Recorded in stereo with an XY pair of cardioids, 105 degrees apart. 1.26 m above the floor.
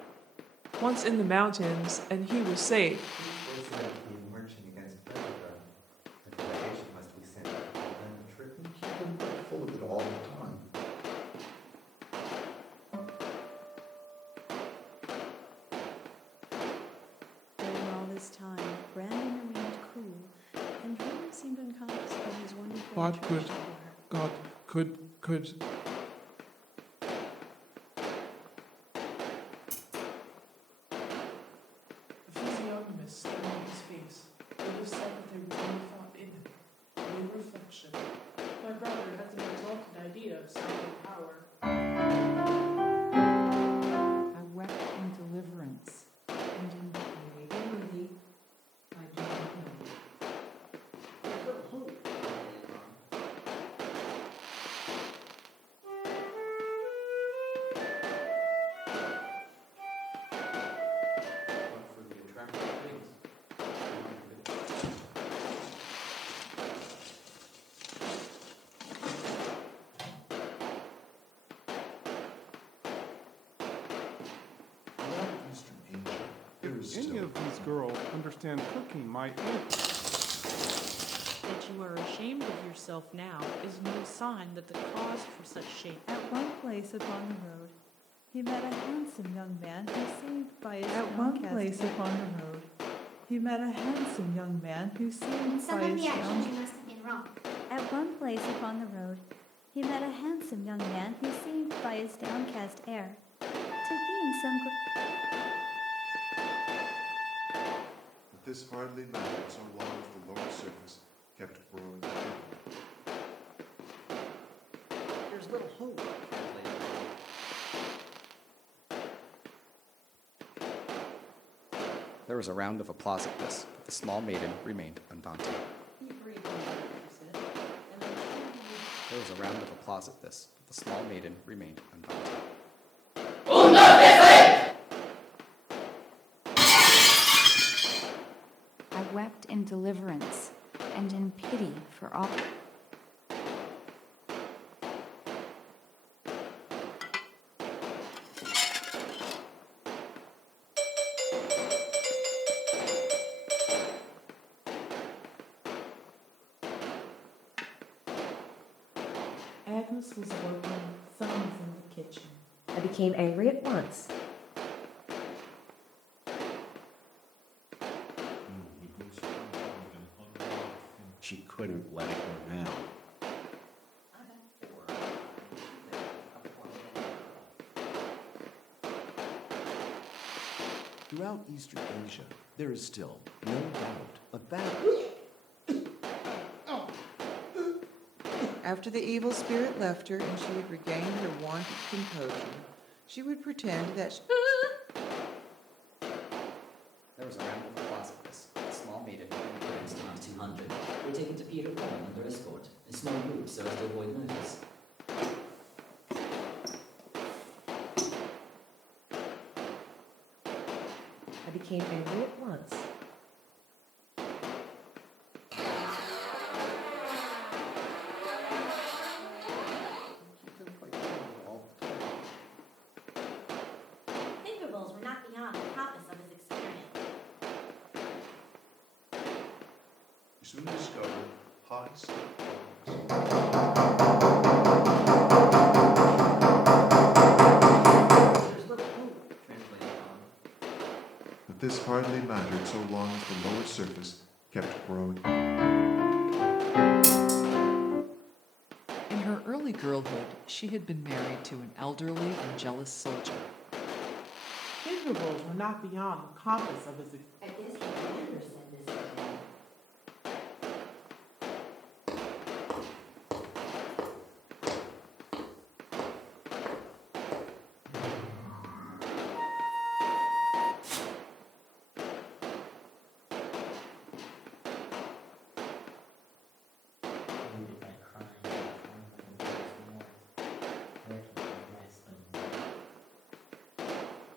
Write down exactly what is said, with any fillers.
once in the mountains, and he was safe. Full of it all the time. During all this time, Brandon remained cool and really seemed unconscious of his wonderful what could God could could the physiognomist studying his face would have said that there was no thought in him, no reflection. My brother has an exalted idea of sovereign power. I wept in deliverance, and in humility I do not know. I felt hope. But for the attractive things, any of these girls understand cooking might eat. That you are ashamed of yourself now is no sign that the cause for such shame. At one place upon the road, he met a handsome young man who seemed by his At one place air. upon the road, he met a handsome young man who seemed Some by his young. Must have been wrong. At one place upon the road, he met a handsome young man who seemed by his downcast air to be in some. Gr- This hardly mattered so long as the lower surface kept growing. There's little hope. There was a round of applause at this, but the small maiden remained undaunted. There was a round of applause at this, but the small maiden remained undaunted. I wept in deliverance and in pity for all. Agnes was working thumbs in the kitchen. I became angry at once. She couldn't let it go now. Throughout Eastern Asia, there is still no doubt about After the evil spirit left her and she had regained her wonted composure, she would pretend that she... There was a round of applause at this. A small maiden nineteen hundred were taken to Peter Pan under escort in small groups so as to avoid notice. I became angry at once. Fingerbols were not beyond the compass of his experience. You soon discovered high step This hardly mattered so long as the lower surface kept growing. In her early girlhood, she had been married to an elderly and jealous soldier. Fingerbols were not beyond the compass of his... I guess the commander said this again.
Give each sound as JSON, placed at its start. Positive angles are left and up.
{"t": 0.8, "sound": "a woman speaking", "azimuth_deg": -35, "distance_m": 0.8}
{"t": 3.2, "sound": "a man speaking", "azimuth_deg": -65, "distance_m": 4.5}
{"t": 8.6, "sound": "a man speaking", "azimuth_deg": -15, "distance_m": 5.0}
{"t": 12.9, "sound": "a guitar", "azimuth_deg": -15, "distance_m": 2.5}
{"t": 17.6, "sound": "a woman speaking", "azimuth_deg": -5, "distance_m": 1.0}
{"t": 23.0, "sound": "a woman speaking", "azimuth_deg": -10, "distance_m": 0.8}
{"t": 29.7, "sound": "scissors", "azimuth_deg": -50, "distance_m": 7.5}
{"t": 32.3, "sound": "a woman speaking", "azimuth_deg": -60, "distance_m": 3.0}
{"t": 38.6, "sound": "a woman speaking", "azimuth_deg": 5, "distance_m": 2.5}
{"t": 41.6, "sound": "a piano", "azimuth_deg": -10, "distance_m": 3.5}
{"t": 44.3, "sound": "a woman speaking", "azimuth_deg": 5, "distance_m": 1.0}
{"t": 47.1, "sound": "a woman speaking", "azimuth_deg": -50, "distance_m": 7.5}
{"t": 51.2, "sound": "a man speaking", "azimuth_deg": -5, "distance_m": 3.5}
{"t": 55.8, "sound": "a flute", "azimuth_deg": -60, "distance_m": 7.0}
{"t": 61.7, "sound": "a man speaking", "azimuth_deg": -65, "distance_m": 4.5}
{"t": 64.5, "sound": "a drawer", "azimuth_deg": 50, "distance_m": 1.5}
{"t": 69.9, "sound": "a microwave", "azimuth_deg": -35, "distance_m": 2.5}
{"t": 75.0, "sound": "a man speaking", "azimuth_deg": 20, "distance_m": 2.5}
{"t": 76.6, "sound": "a man speaking", "azimuth_deg": -65, "distance_m": 0.5}
{"t": 79.7, "sound": "crumpling", "azimuth_deg": -50, "distance_m": 1.6}
{"t": 81.5, "sound": "a woman speaking", "azimuth_deg": -60, "distance_m": 0.6}
{"t": 86.1, "sound": "a woman speaking", "azimuth_deg": 40, "distance_m": 0.7}
{"t": 90.9, "sound": "a woman speaking", "azimuth_deg": -20, "distance_m": 1.2}
{"t": 95.5, "sound": "a woman speaking", "azimuth_deg": -60, "distance_m": 3.0}
{"t": 97.7, "sound": "a woman speaking", "azimuth_deg": 25, "distance_m": 1.0}
{"t": 103.7, "sound": "a trumpet", "azimuth_deg": 0, "distance_m": 2.5}
{"t": 108.3, "sound": "a man speaking", "azimuth_deg": -30, "distance_m": 2.5}
{"t": 115.3, "sound": "a man speaking", "azimuth_deg": -70, "distance_m": 1.1}
{"t": 122.3, "sound": "a man speaking", "azimuth_deg": 5, "distance_m": 0.6}
{"t": 126.0, "sound": "a woman speaking", "azimuth_deg": -60, "distance_m": 2.0}
{"t": 129.1, "sound": "a man speaking", "azimuth_deg": 30, "distance_m": 0.8}
{"t": 133.5, "sound": "a shout", "azimuth_deg": 10, "distance_m": 0.5}
{"t": 136.6, "sound": "breaking glass", "azimuth_deg": 5, "distance_m": 4.5}
{"t": 138.9, "sound": "a woman speaking", "azimuth_deg": 25, "distance_m": 0.7}
{"t": 142.4, "sound": "a snare drum", "azimuth_deg": -5, "distance_m": 2.0}
{"t": 147.0, "sound": "dishes clattering", "azimuth_deg": 35, "distance_m": 0.6}
{"t": 150.8, "sound": "a doorbell", "azimuth_deg": -45, "distance_m": 3.5}
{"t": 157.6, "sound": "a snare drum", "azimuth_deg": -15, "distance_m": 1.9}
{"t": 159.7, "sound": "a woman speaking", "azimuth_deg": -25, "distance_m": 1.3}
{"t": 162.7, "sound": "a woman speaking", "azimuth_deg": 65, "distance_m": 0.6}
{"t": 168.5, "sound": "a man speaking", "azimuth_deg": 0, "distance_m": 6.5}
{"t": 171.2, "sound": "a man speaking", "azimuth_deg": -10, "distance_m": 1.1}
{"t": 174.1, "sound": "a man speaking", "azimuth_deg": -60, "distance_m": 7.5}
{"t": 181.1, "sound": "a man speaking", "azimuth_deg": 60, "distance_m": 0.7}
{"t": 184.8, "sound": "a shout", "azimuth_deg": -35, "distance_m": 1.4}
{"t": 188.6, "sound": "a woman speaking", "azimuth_deg": -50, "distance_m": 0.8}
{"t": 194.3, "sound": "singing", "azimuth_deg": 45, "distance_m": 1.0}
{"t": 197.2, "sound": "a man speaking", "azimuth_deg": -30, "distance_m": 2.5}
{"t": 199.7, "sound": "a man speaking", "azimuth_deg": -60, "distance_m": 4.5}
{"t": 205.2, "sound": "a squeak", "azimuth_deg": -5, "distance_m": 3.0}
{"t": 211.4, "sound": "a woman speaking", "azimuth_deg": -70, "distance_m": 0.7}
{"t": 215.5, "sound": "a zipper", "azimuth_deg": -65, "distance_m": 4.5}
{"t": 220.2, "sound": "a man speaking", "azimuth_deg": 20, "distance_m": 2.0}
{"t": 224.4, "sound": "a woman speaking", "azimuth_deg": -30, "distance_m": 4.0}
{"t": 230.4, "sound": "a man speaking", "azimuth_deg": -55, "distance_m": 2.5}
{"t": 232.9, "sound": "hammering", "azimuth_deg": -30, "distance_m": 3.0}
{"t": 238.5, "sound": "a man speaking", "azimuth_deg": -45, "distance_m": 2.5}
{"t": 241.5, "sound": "a man speaking", "azimuth_deg": 35, "distance_m": 1.1}
{"t": 245.2, "sound": "a piano", "azimuth_deg": 50, "distance_m": 0.6}
{"t": 247.0, "sound": "scissors", "azimuth_deg": -20, "distance_m": 6.5}
{"t": 249.1, "sound": "a woman speaking", "azimuth_deg": 10, "distance_m": 0.5}
{"t": 254.8, "sound": "a woman speaking", "azimuth_deg": -10, "distance_m": 1.1}
{"t": 257.4, "sound": "a woman speaking", "azimuth_deg": -65, "distance_m": 4.5}
{"t": 262.1, "sound": "footsteps", "azimuth_deg": -30, "distance_m": 4.0}
{"t": 267.9, "sound": "laughter", "azimuth_deg": -65, "distance_m": 6.5}
{"t": 269.4, "sound": "a flute", "azimuth_deg": 5, "distance_m": 0.6}
{"t": 270.8, "sound": "a whoosh", "azimuth_deg": -50, "distance_m": 1.2}
{"t": 277.4, "sound": "a man speaking", "azimuth_deg": 0, "distance_m": 5.5}